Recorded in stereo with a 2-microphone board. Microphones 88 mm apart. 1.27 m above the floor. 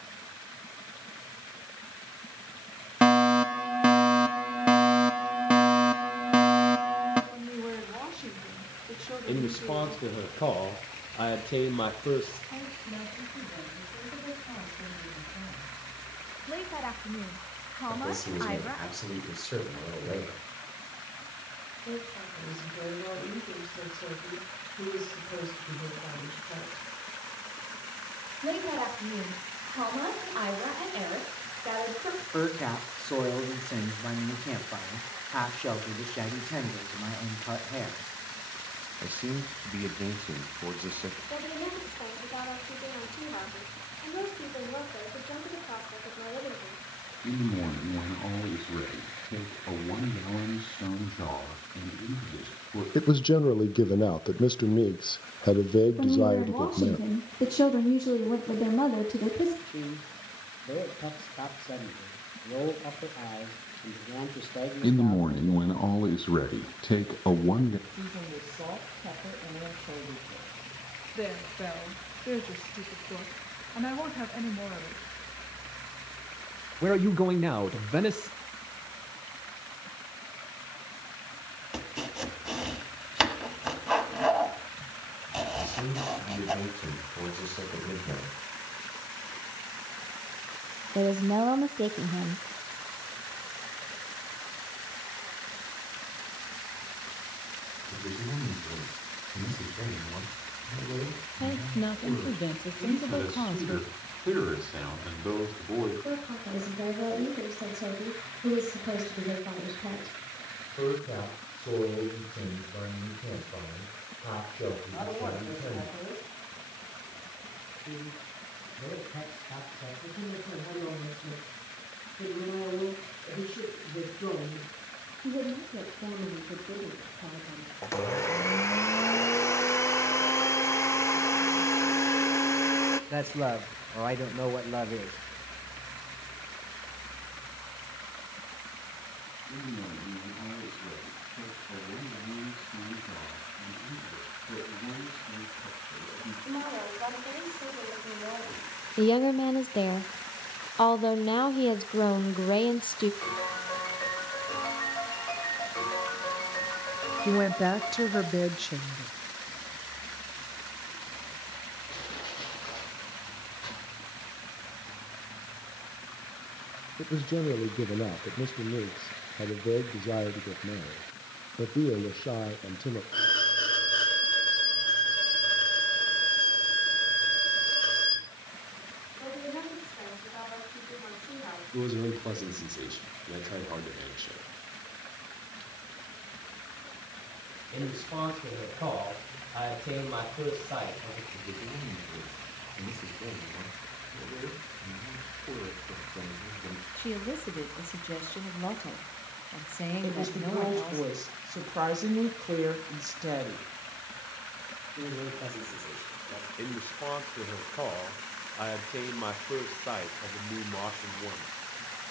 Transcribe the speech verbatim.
In response to her call, I obtained my first... Late that afternoon, Thomas and Ira... absolutely certain a little later. It was very well evening, said Sophie, who was supposed to be her father's pet. Late that afternoon, Thomas, Ira, and Eric gathered from... Fur-capped, soiled, and singed by me campfire, half sheltered the shaggy tendrils of my uncut hair. I seemed to be advancing towards the city. There'll be a notice board without our keeping on tea houses, and most people who work there could jump at the prospect of my living here. In the morning, when all is ready, take a one-gallon stone jar and into this put... It was generally given out that Mister Meeks had a vague when desire to get married. The children usually went with their mother to their Christmas. There, Peck stopped suddenly, rolled up her eyes, and began to stagger. In the morning, when all is ready, take a one... Season with salt, pepper, and anchovy fish. There, Belle. There's your stupid book, and I won't have any more of it. Where are you going now? To Venice? I seemed to be advancing towards the second midnight. There was no mistaking him. It was woman's voice, and Missus Barrymore. Hello? It's nothing for dentists. These had a sweeter, clearer sound than those the boy... Poor Papa isn't very well either, said Sophie, who was supposed to be her father's pet. Fur-capped, soiled, and singed by me campfire, half sheltered the shaggy tendrils. There, Peck stopped suddenly. I cannot tell how long I slept, but when I awoke, the ship was gone. He had not yet formally forbidden Carlton. That's love, or I don't know what love is. In the morning, when all is ready, take a one-gallon stone jar and into it put one small cupful of... Tomorrow, got a very sober-looking Rory. The younger man is there, although now he has grown gray and stupid. He went back to her bedchamber. It was generally given out that Mister Meeks had a vague desire to get married, but being a shy and timid... There'll be enough expense without our keeping our tea house. It was an unpleasant sensation, and I tried hard to banish it. In response to her call, I obtained my first sight of the... It was a woman's voice, and Missus Barrymore. Hello? And more horror-struck than her husband. She elicited a suggestion of motto, and saying it that no one else... It was the girl's voice, surprisingly clear and steady. It was an unpleasant sensation. In response to her call, I obtained my first sight of the new Martian woman.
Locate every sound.
3.0 s a fire alarm: 10° right (ahead or behind), 1.3 m
7.3 s a woman speaking: 10° right (ahead or behind), 3 m
9.3 s a man speaking: 80° left, 1.1 m
12.5 s a woman speaking: 40° left (ahead or behind), 8.5 m
16.5 s a woman speaking: 25° left (ahead or behind), 1.6 m
17.9 s a man speaking: 5° left (ahead or behind), 4.5 m
21.9 s a woman speaking: 55° left (ahead or behind), 7 m
28.4 s a woman speaking: 75° right (ahead or behind), 5 m
32.2 s a man speaking: 10° left (ahead or behind), 2.5 m
39.0 s a man speaking: 20° right (ahead or behind), 1.6 m
41.3 s a woman speaking: 80° left, 3.5 m
47.2 s a man speaking: 65° left (ahead or behind), 2 m
53.0 s a man speaking: 60° left (ahead or behind), 0.5 m
56.0 s a woman speaking: 75° left (ahead or behind), 2.0 m
59.7 s a man speaking: 70° left (ahead or behind), 1.8 m
64.8 s a man speaking: 65° left (ahead or behind), 0.8 m
67.9 s a woman speaking: 80° right, 2.0 m
71.2 s a woman speaking: 15° left (ahead or behind), 2 m
76.8 s a man speaking: 10° right (ahead or behind), 0.6 m
81.7 s chopping: 5° right (ahead or behind), 1.2 m
85.5 s a man speaking: 25° left (ahead or behind), 5.5 m
91.0 s a woman speaking: 55° right (ahead or behind), 0.5 m
97.9 s a man speaking: 10° left (ahead or behind), 5.5 m
101.4 s a woman speaking: 60° left (ahead or behind), 1.2 m
102.8 s a man speaking: 15° right (ahead or behind), 3 m
106.0 s a woman speaking: 45° right (ahead or behind), 5.5 m
110.8 s a man speaking: 85° left, 5.5 m
114.9 s a man speaking: 30° left (ahead or behind), 9 m
117.8 s a man speaking: 45° left (ahead or behind), 9.5 m
120.0 s a woman speaking: 65° left (ahead or behind), 9.5 m
125.2 s a woman speaking: 55° right (ahead or behind), 2.5 m
127.8 s a blender: 30° left (ahead or behind), 0.9 m
133.1 s a man speaking: 25° right (ahead or behind), 1.0 m
139.5 s a man speaking: 60° left (ahead or behind), 9.5 m
146.4 s a woman speaking: 70° right (ahead or behind), 6.5 m
149.0 s a woman speaking: 65° left (ahead or behind), 0.7 m
153.2 s a piano: 40° left (ahead or behind), 4.5 m
157.2 s a woman speaking: centre (ahead or behind), 0.6 m
161.9 s crushing: 55° left (ahead or behind), 8 m
167.0 s a man speaking: 60° left (ahead or behind), 0.8 m
173.1 s a violin: 75° left (ahead or behind), 2 m
179.2 s a woman speaking: 30° left (ahead or behind), 8.5 m
181.7 s a man speaking: 55° right (ahead or behind), 2.5 m
187.7 s a man speaking: 55° right (ahead or behind), 6 m
191.3 s a man speaking: 30° right (ahead or behind), 4 m
196.9 s a woman speaking: 25° left (ahead or behind), 1.8 m
200.0 s a woman speaking: 45° right (ahead or behind), 2.5 m
205.0 s a man speaking: 30° right (ahead or behind), 4 m
206.6 s a man speaking: 20° left (ahead or behind), 1.5 m